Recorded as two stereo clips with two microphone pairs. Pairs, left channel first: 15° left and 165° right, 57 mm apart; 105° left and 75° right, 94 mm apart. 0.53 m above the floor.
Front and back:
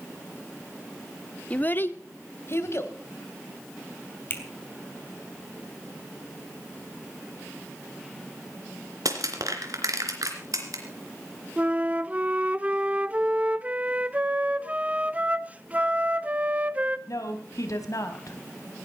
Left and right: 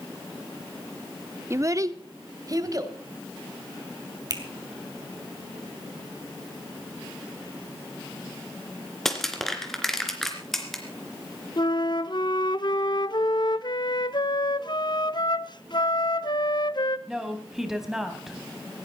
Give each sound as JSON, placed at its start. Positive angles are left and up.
{"t": 1.5, "sound": "a child speaking", "azimuth_deg": -35, "distance_m": 0.8}
{"t": 4.3, "sound": "a finger snap", "azimuth_deg": -30, "distance_m": 2.5}
{"t": 9.1, "sound": "crushing", "azimuth_deg": -165, "distance_m": 3.0}
{"t": 11.6, "sound": "a flute", "azimuth_deg": 135, "distance_m": 0.7}
{"t": 17.1, "sound": "a woman speaking", "azimuth_deg": 10, "distance_m": 3.0}